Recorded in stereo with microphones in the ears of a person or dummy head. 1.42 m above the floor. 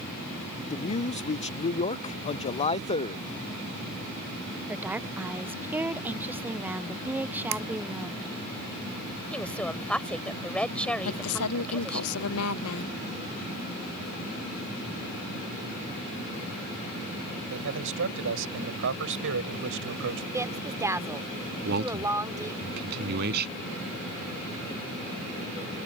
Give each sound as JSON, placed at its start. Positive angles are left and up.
{"t": 0.7, "sound": "a man speaking", "side_deg": 35}
{"t": 4.7, "sound": "a woman speaking", "side_deg": -15}
{"t": 7.5, "sound": "a finger snap", "side_deg": -85}
{"t": 9.3, "sound": "a woman speaking", "side_deg": 5}
{"t": 11.1, "sound": "a woman speaking", "side_deg": 80}
{"t": 17.5, "sound": "a man speaking", "side_deg": -70}
{"t": 20.3, "sound": "a woman speaking", "side_deg": -20}
{"t": 21.6, "sound": "a man speaking", "side_deg": -50}